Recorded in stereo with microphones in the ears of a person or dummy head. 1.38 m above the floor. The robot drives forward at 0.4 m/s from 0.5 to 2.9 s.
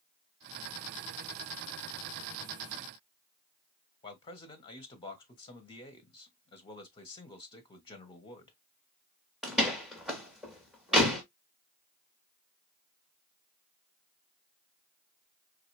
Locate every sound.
4.0 s a man speaking: 25° left (ahead or behind), 1.1 m
9.4 s a door slam: centre (ahead or behind), 1.2 m